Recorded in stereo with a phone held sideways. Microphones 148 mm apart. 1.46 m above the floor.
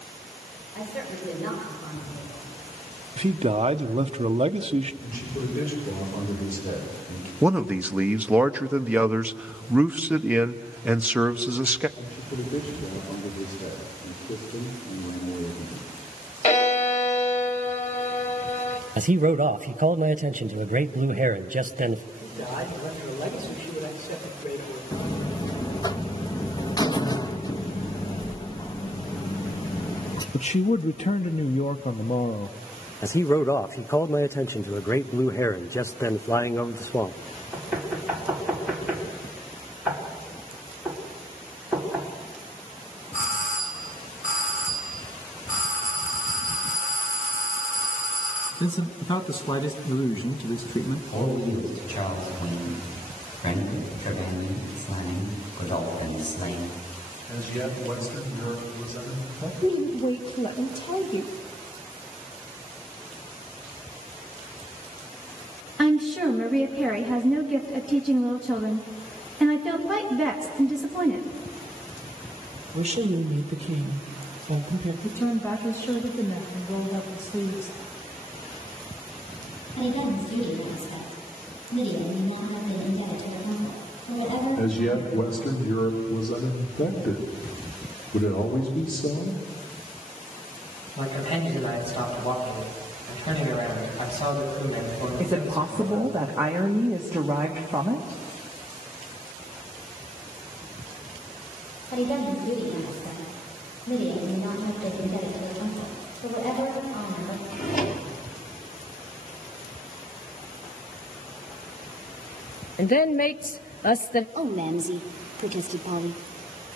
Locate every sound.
0.8 s a woman speaking: 85° left, 6.5 m
3.2 s a man speaking: 45° right (ahead or behind), 0.8 m
5.0 s a man speaking: 65° left (ahead or behind), 5 m
7.4 s a man speaking: 10° right (ahead or behind), 0.9 m
12.0 s a man speaking: 55° left (ahead or behind), 3.5 m
16.4 s a violin: 50° left (ahead or behind), 3.5 m
19.0 s a man speaking: 65° right (ahead or behind), 0.8 m
22.1 s a man speaking: 60° left (ahead or behind), 5 m
24.9 s a buzzer: 25° left (ahead or behind), 0.8 m
30.3 s a man speaking: 50° left (ahead or behind), 0.6 m
33.0 s a man speaking: 20° left (ahead or behind), 0.5 m
37.5 s knocking: 10° right (ahead or behind), 3 m
43.1 s a doorbell: 70° left (ahead or behind), 6.5 m
48.6 s a man speaking: 35° left (ahead or behind), 2 m
51.1 s a man speaking: 55° left (ahead or behind), 7 m
57.3 s a man speaking: 15° left (ahead or behind), 7.5 m
59.6 s a woman speaking: 35° left (ahead or behind), 2.5 m
65.8 s a woman speaking: centre (ahead or behind), 2.5 m
72.7 s a woman speaking: 50° right (ahead or behind), 1.8 m
75.0 s a woman speaking: 15° left (ahead or behind), 2.5 m
79.8 s a woman speaking: 50° left (ahead or behind), 9.5 m
84.6 s a man speaking: 70° left (ahead or behind), 2.5 m
91.0 s a man speaking: 45° left (ahead or behind), 9 m
95.2 s a woman speaking: 15° right (ahead or behind), 2 m
101.9 s a woman speaking: 85° left, 6.5 m
107.5 s a drawer: 70° left (ahead or behind), 2.5 m
112.8 s a woman speaking: 75° left (ahead or behind), 0.6 m
114.3 s a woman speaking: 50° right (ahead or behind), 1.2 m